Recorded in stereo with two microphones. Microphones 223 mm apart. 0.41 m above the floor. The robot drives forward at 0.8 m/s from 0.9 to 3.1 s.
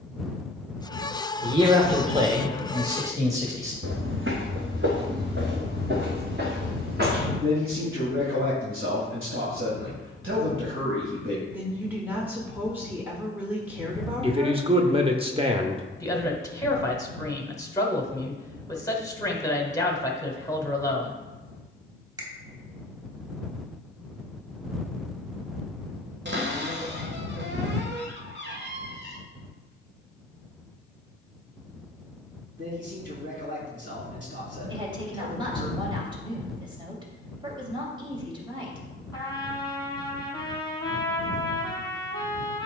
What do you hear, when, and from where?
1.4 s a man speaking: 20° right (ahead or behind), 0.9 m; by 3.7 s 15° right (ahead or behind), 1.4 m
3.8 s footsteps: 65° right (ahead or behind), 1.7 m; by 7.3 s 50° right (ahead or behind), 3.5 m
7.4 s a man speaking: 65° right (ahead or behind), 1.8 m
11.5 s a woman speaking: 10° right (ahead or behind), 1.2 m
14.2 s a man speaking: 25° right (ahead or behind), 0.8 m
16.0 s a man speaking: 15° left (ahead or behind), 1.4 m
22.2 s a finger snap: 20° right (ahead or behind), 2 m
26.2 s a cupboard door: 50° right (ahead or behind), 1.4 m
32.6 s a man speaking: 55° right (ahead or behind), 3.5 m
34.7 s a woman speaking: 20° right (ahead or behind), 2.5 m
39.1 s a trumpet: 15° left (ahead or behind), 2 m